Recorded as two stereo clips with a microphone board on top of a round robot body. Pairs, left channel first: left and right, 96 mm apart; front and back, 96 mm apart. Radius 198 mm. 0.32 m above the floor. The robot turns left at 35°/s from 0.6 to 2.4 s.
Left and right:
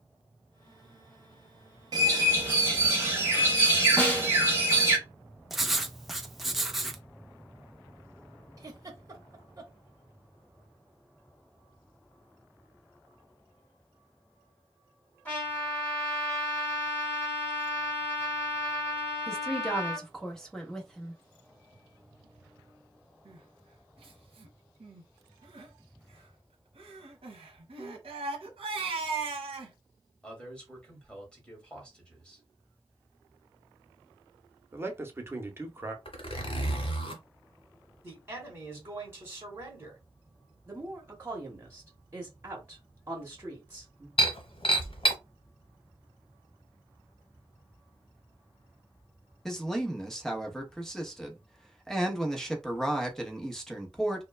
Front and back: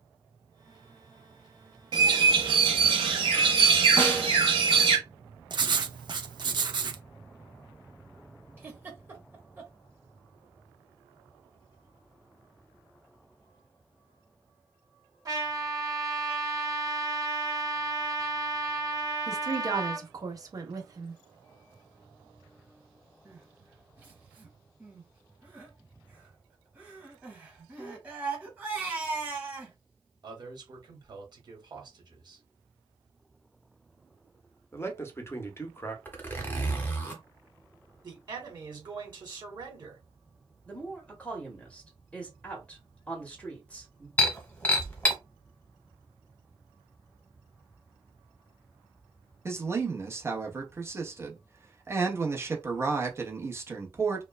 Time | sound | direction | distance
1.9 | a bird | 135° right | 0.7 m
4.0 | a snare drum | 35° left | 1.1 m
5.5 | writing | straight behind | 0.6 m
8.6 | a giggle | 120° right | 1.2 m
15.2 | a trumpet | 155° left | 1.6 m
19.3 | a woman speaking | 170° left | 1.0 m
23.2 | crying | 110° right | 0.9 m
30.2 | a man speaking | 165° left | 1.5 m
34.7 | a man speaking | 45° right | 0.9 m
36.0 | a zipper | 70° left | 0.9 m
38.0 | a man speaking | 145° right | 1.4 m
40.7 | a woman speaking | 65° right | 1.2 m
44.2 | breaking glass | 70° left | 1.1 m
49.5 | a man speaking | 170° left | 1.0 m